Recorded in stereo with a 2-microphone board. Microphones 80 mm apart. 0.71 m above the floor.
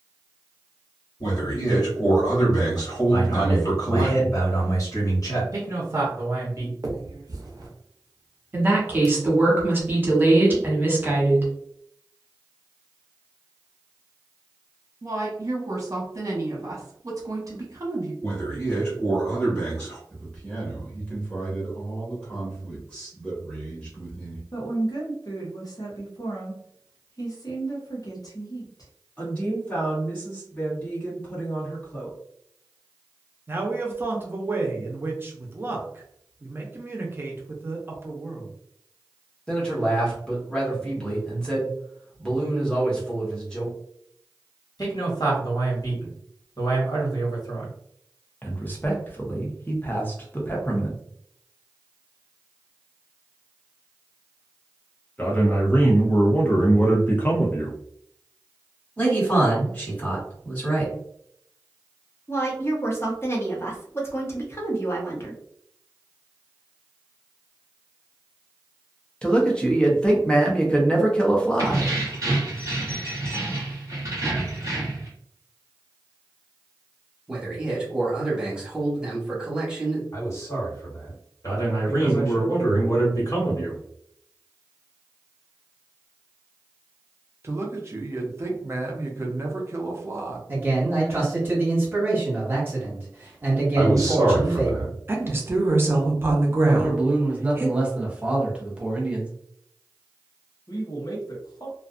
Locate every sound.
1.2 s a man speaking: 55° left (ahead or behind), 1.5 m
3.1 s a man speaking: 45° left (ahead or behind), 1.4 m
5.5 s a man speaking: 40° right (ahead or behind), 0.7 m
6.8 s a finger snap: 50° right (ahead or behind), 0.6 m
8.5 s a woman speaking: 25° right (ahead or behind), 1.1 m
15.0 s a woman speaking: 45° right (ahead or behind), 0.9 m
18.2 s a man speaking: 10° left (ahead or behind), 1.6 m
20.1 s a man speaking: 15° left (ahead or behind), 1.3 m
24.5 s a woman speaking: 50° left (ahead or behind), 0.8 m
29.2 s a woman speaking: 25° left (ahead or behind), 1.9 m
33.5 s a man speaking: 30° right (ahead or behind), 0.7 m
39.5 s a man speaking: 10° left (ahead or behind), 1.1 m
44.8 s a man speaking: 60° left (ahead or behind), 1.4 m
48.4 s a man speaking: 25° left (ahead or behind), 0.8 m
55.2 s a man speaking: 20° left (ahead or behind), 0.8 m
59.0 s a man speaking: 15° left (ahead or behind), 1.7 m
62.3 s a woman speaking: 35° left (ahead or behind), 0.8 m
69.2 s a man speaking: 10° left (ahead or behind), 0.6 m
71.6 s keys jangling: 40° right (ahead or behind), 1.3 m
77.3 s a man speaking: 10° right (ahead or behind), 1.2 m
80.1 s a man speaking: 35° left (ahead or behind), 1.7 m
81.4 s a man speaking: 45° left (ahead or behind), 1.6 m
87.4 s a man speaking: 35° right (ahead or behind), 0.6 m
90.5 s a man speaking: 30° right (ahead or behind), 1.3 m
93.8 s a man speaking: 45° right (ahead or behind), 1.0 m
95.1 s a woman speaking: 30° right (ahead or behind), 0.7 m
96.7 s a man speaking: 15° right (ahead or behind), 0.8 m
100.7 s a man speaking: 55° left (ahead or behind), 0.8 m